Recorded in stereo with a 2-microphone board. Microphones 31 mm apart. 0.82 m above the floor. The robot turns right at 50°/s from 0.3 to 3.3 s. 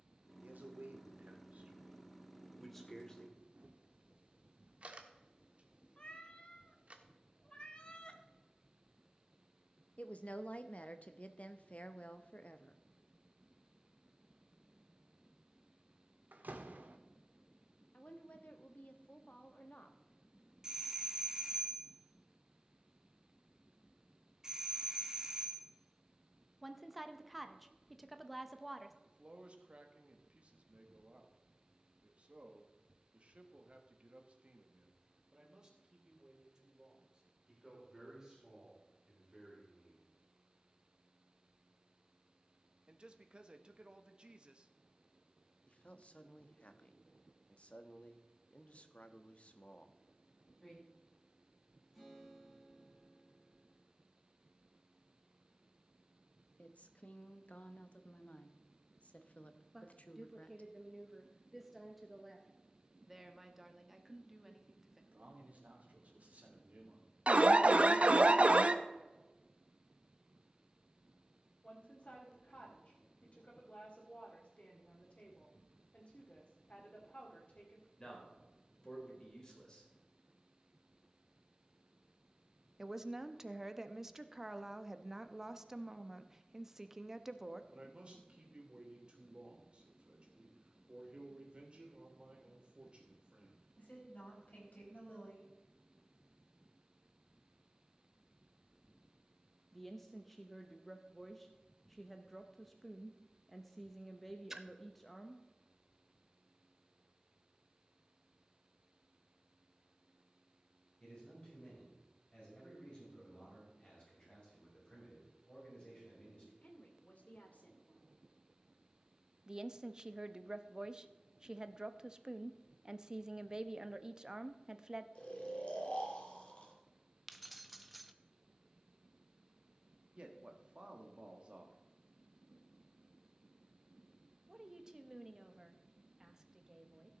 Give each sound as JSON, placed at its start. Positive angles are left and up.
{"t": 0.4, "sound": "a man speaking", "side_deg": -70, "distance_m": 1.9}
{"t": 3.4, "sound": "a camera shutter", "side_deg": -45, "distance_m": 1.2}
{"t": 6.0, "sound": "a cat meowing", "side_deg": 40, "distance_m": 1.1}
{"t": 10.0, "sound": "a woman speaking", "side_deg": 45, "distance_m": 0.6}
{"t": 16.3, "sound": "a door slam", "side_deg": -85, "distance_m": 1.1}
{"t": 17.9, "sound": "a woman speaking", "side_deg": 60, "distance_m": 1.3}
{"t": 20.6, "sound": "a doorbell", "side_deg": -25, "distance_m": 1.1}
{"t": 26.6, "sound": "a woman speaking", "side_deg": -5, "distance_m": 0.7}
{"t": 29.0, "sound": "a man speaking", "side_deg": -45, "distance_m": 1.4}
{"t": 35.3, "sound": "a man speaking", "side_deg": -25, "distance_m": 3.0}
{"t": 37.5, "sound": "a man speaking", "side_deg": -20, "distance_m": 3.5}
{"t": 42.9, "sound": "a man speaking", "side_deg": -35, "distance_m": 1.0}
{"t": 45.7, "sound": "a man speaking", "side_deg": 45, "distance_m": 0.9}
{"t": 50.6, "sound": "a woman speaking", "side_deg": 10, "distance_m": 6.0}
{"t": 51.9, "sound": "a guitar", "side_deg": 0, "distance_m": 4.5}
{"t": 56.6, "sound": "a woman speaking", "side_deg": 50, "distance_m": 1.0}
{"t": 59.7, "sound": "a woman speaking", "side_deg": -5, "distance_m": 1.0}
{"t": 63.0, "sound": "a woman speaking", "side_deg": -5, "distance_m": 1.3}
{"t": 65.1, "sound": "a man speaking", "side_deg": -60, "distance_m": 3.0}
{"t": 67.3, "sound": "an alarm", "side_deg": -45, "distance_m": 0.6}
{"t": 71.6, "sound": "a woman speaking", "side_deg": 50, "distance_m": 1.8}
{"t": 78.0, "sound": "a man speaking", "side_deg": 20, "distance_m": 4.0}
{"t": 82.8, "sound": "a woman speaking", "side_deg": -15, "distance_m": 0.7}
{"t": 87.7, "sound": "a man speaking", "side_deg": -40, "distance_m": 3.0}
{"t": 93.8, "sound": "a woman speaking", "side_deg": 55, "distance_m": 5.0}
{"t": 99.7, "sound": "a woman speaking", "side_deg": 0, "distance_m": 0.8}
{"t": 104.5, "sound": "a splash", "side_deg": -20, "distance_m": 0.7}
{"t": 111.0, "sound": "a man speaking", "side_deg": 35, "distance_m": 5.5}
{"t": 116.6, "sound": "a woman speaking", "side_deg": 60, "distance_m": 2.0}
{"t": 119.5, "sound": "a woman speaking", "side_deg": -30, "distance_m": 0.7}
{"t": 125.2, "sound": "snoring", "side_deg": 40, "distance_m": 2.5}
{"t": 127.3, "sound": "keys jangling", "side_deg": 0, "distance_m": 0.6}
{"t": 130.1, "sound": "a man speaking", "side_deg": -40, "distance_m": 1.2}
{"t": 134.5, "sound": "a woman speaking", "side_deg": -25, "distance_m": 1.0}